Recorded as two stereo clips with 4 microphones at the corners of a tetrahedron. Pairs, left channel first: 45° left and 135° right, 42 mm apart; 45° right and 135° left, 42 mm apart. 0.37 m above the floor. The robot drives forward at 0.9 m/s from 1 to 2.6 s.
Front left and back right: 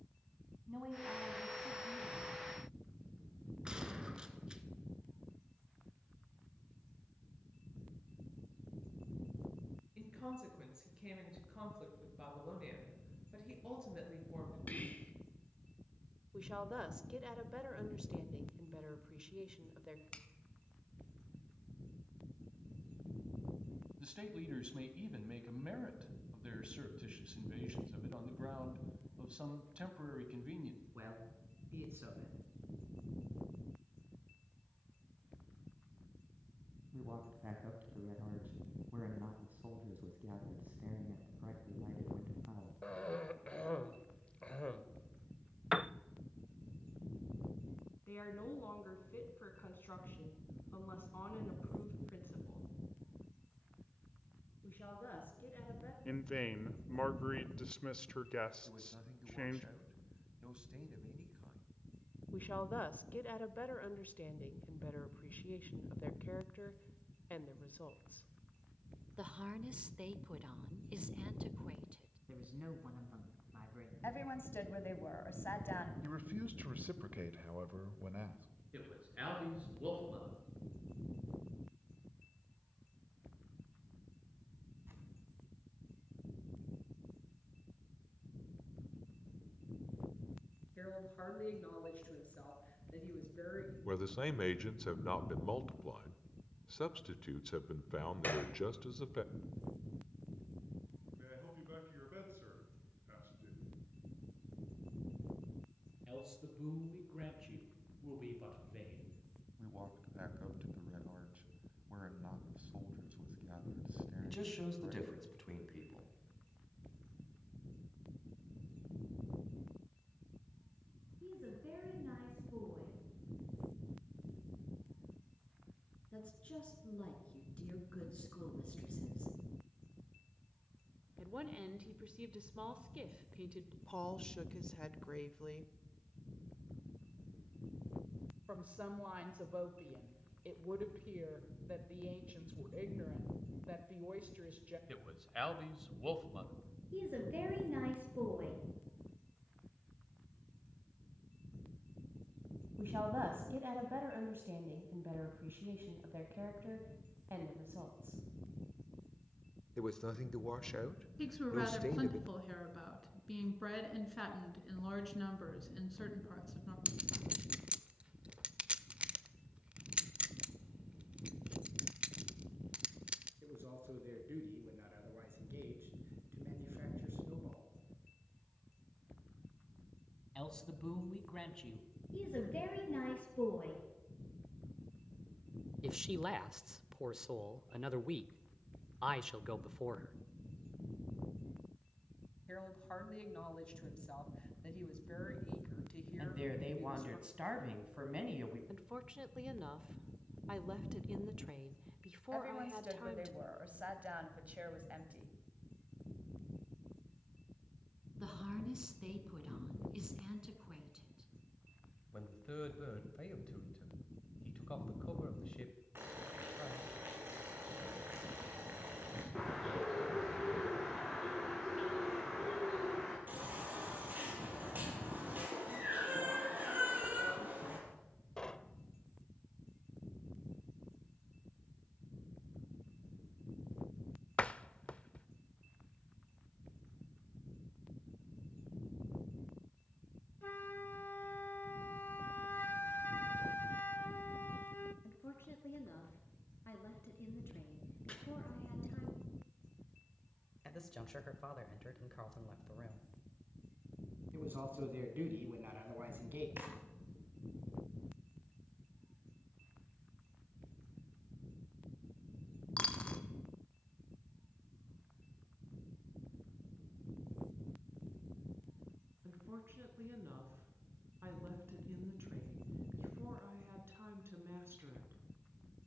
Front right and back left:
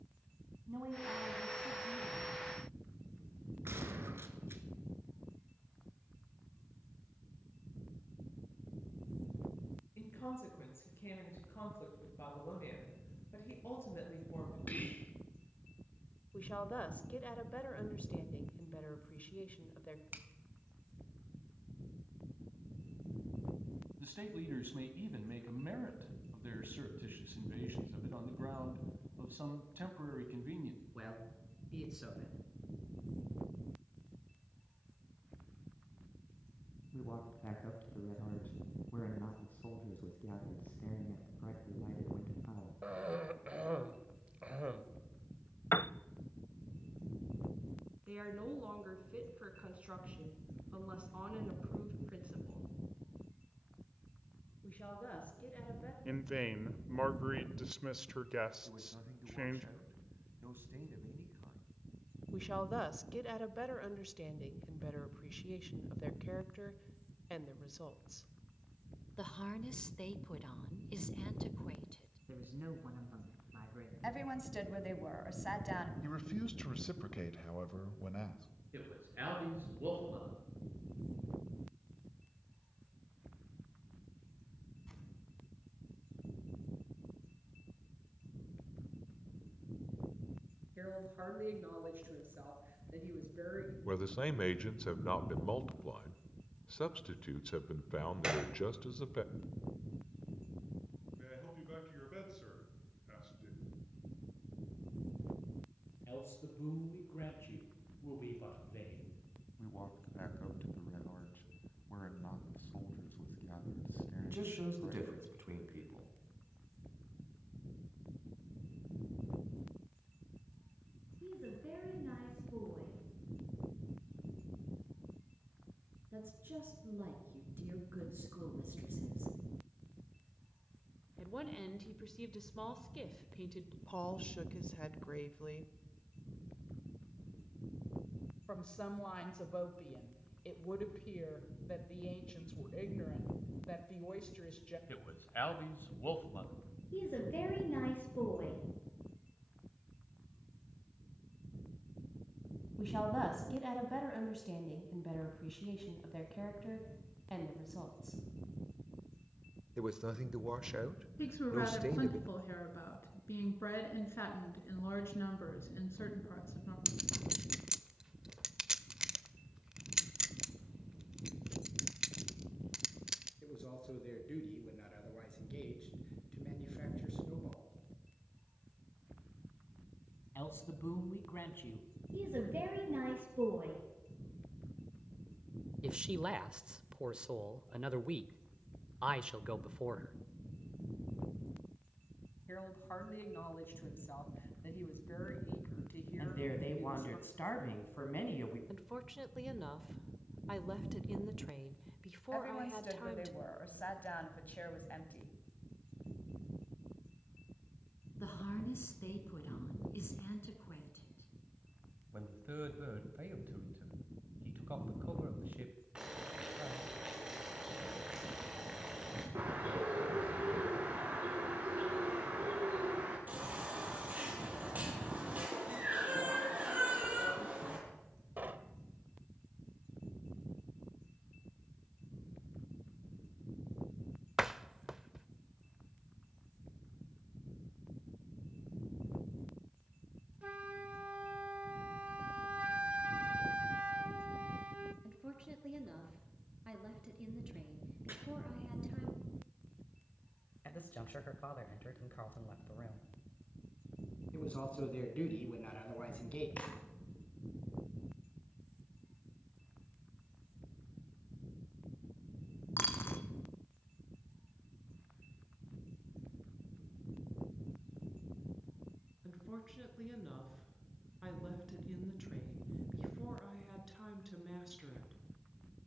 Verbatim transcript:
knowing uh, what to do. In consequence, he came into conflict with Babylonia, but he ultimately formed peace. We shall thus get at a better understanding and better appreciation of their. The state leaders may even make a merit of their surreptitious invasions of it on the ground of some temporary convenience. Well, be it so then. We walked back up to the Red Arch, where a knot of soldiers was gathered, staring at the brightly lighted winter palace. They are no longer fit for construction unless on an approved principle. We shall thus get at a better. In vain, Marguerite dismissed her guests. There was nothing to wash out, no stain of any kind. We shall thus get at a better understanding and better appreciation of their character and their results. The harness they put on is antiquated. There was no one among them, Margaret. Everyone stood where they were or sat down. He refused to reciprocate, however, when asked. It was Albie's Wolfman. Harold hardly acknowledged to himself that he was very... Where the same agents have not been multiplied, substitutes have been found that are just as effective. May I help you back to your bed, sir? Asked Dick. Else the boon we grant you will be but vain. We walked back up to the Red Arch, where a knot of soldiers was gathered, staring. It just shows the difference between people. He's a very nice boy. That's just like you, dear good schoolmistresses. At one end he perceived a small skiff painted. Paul shook his head gravely. From some lines of Opium, it would appear that the ancients were ignorant that the oyster is just... It was Albie's Wolfman. He is a very nice boy. We shall thus get at a better understanding and better appreciation of their character and their results. There was nothing to wash out? Pigs were no rather plentiful hereabout, being bred and fattened in large numbers in certain parts of North. It was also their duty, when not otherwise engaged, to manufacture snowballs. Else the boon we grant you. He is a very nice boy. If she lasts, poor soul, another week, I shall go before her. Harold hardly acknowledged to himself that he was very eager to hear. And there they wandered starving for many a week. Unfortunately enough, I left it in the train before Everyone I had stood time where they to... were or sat down if a chair was empty. The harness they put on is antiquated. When the third bird failed to return, he took off the cover of the ship. Unfortunately enough, I left it in the train before I had time. At this juncture, her father entered and Carlton left the room. It was also their duty, when not otherwise engaged. Unfortunately enough, I left it in the train before I had time to master it.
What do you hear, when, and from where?
0.7 s a woman speaking: 160° left, 3.5 m; by 2.3 s 165° left, 4.5 m
3.6 s a gunshot: 155° left, 1.9 m
10.0 s a woman speaking: 65° right, 8.5 m
14.7 s whispering: straight ahead, 4 m
16.3 s a woman speaking: 70° right, 1.7 m
20.1 s a finger snap: 105° left, 1.6 m
24.0 s a man speaking: 165° left, 3 m
30.9 s a man speaking: 145° right, 5.5 m
36.9 s a man speaking: 90° right, 2.5 m
42.8 s a cough: 90° left, 1.9 m
45.7 s a piano: 55° right, 0.5 m
48.1 s a woman speaking: 75° left, 4.5 m
54.6 s a woman speaking: 10° left, 5 m
56.0 s a man speaking: 70° left, 0.8 m
58.6 s a man speaking: 160° left, 2.0 m
62.3 s a woman speaking: 50° left, 1.1 m
69.2 s a woman speaking: 100° right, 0.9 m
72.3 s a man speaking: 170° left, 3.5 m
74.0 s a woman speaking: 45° left, 3 m
76.0 s a man speaking: 115° right, 1.6 m
78.7 s a man speaking: 170° left, 6.5 m
84.9 s tearing paper: 125° right, 3.5 m
90.8 s a woman speaking: 95° left, 6 m
93.8 s a man speaking: 10° right, 1.0 m
98.2 s a gunshot: 70° left, 1.6 m
101.2 s a man speaking: 150° right, 6.5 m
106.1 s a man speaking: 60° right, 7.5 m
109.6 s a man speaking: 80° right, 2.5 m
114.2 s a man speaking: 130° left, 3.5 m
121.2 s a woman speaking: 170° right, 6 m
126.1 s a woman speaking: 105° left, 6.5 m
131.2 s a woman speaking: 115° right, 1.4 m
133.8 s a woman speaking: 10° right, 1.0 m
138.5 s a woman speaking: 105° right, 1.7 m
144.9 s a man speaking: 55° right, 2 m
146.9 s a woman speaking: 90° right, 7 m
152.8 s a woman speaking: 130° right, 2.5 m
159.8 s a man speaking: 85° left, 1.2 m
161.2 s a woman speaking: 40° right, 4 m
166.8 s a clink: 165° right, 0.7 m
173.4 s a man speaking: 120° right, 5 m
180.3 s a man speaking: 30° right, 3 m
182.1 s a woman speaking: 100° left, 8.5 m
185.8 s a man speaking: 165° left, 0.8 m
192.5 s a woman speaking: 15° right, 3 m
196.2 s a woman speaking: 75° right, 3.5 m
198.7 s a woman speaking: 150° right, 1.2 m
202.3 s a woman speaking: 85° right, 3 m
208.2 s a woman speaking: 60° right, 4 m
212.1 s a man speaking: 105° left, 2 m
215.9 s boiling: 155° right, 6 m
219.3 s a bird: 145° left, 8 m
223.3 s a baby crying: 175° right, 9 m
228.4 s knocking: 110° left, 1.0 m
234.4 s a door slam: 60° left, 0.6 m
240.4 s a flute: 75° left, 1.0 m
245.0 s a woman speaking: 65° left, 5.5 m
248.1 s chopping: 110° left, 5 m
250.6 s a man speaking: 30° right, 1.7 m
254.3 s a man speaking: 100° right, 4 m
256.6 s a drawer: 100° right, 4.5 m
262.8 s a dropped coin: 20° right, 1.8 m
269.2 s a woman speaking: 140° right, 5 m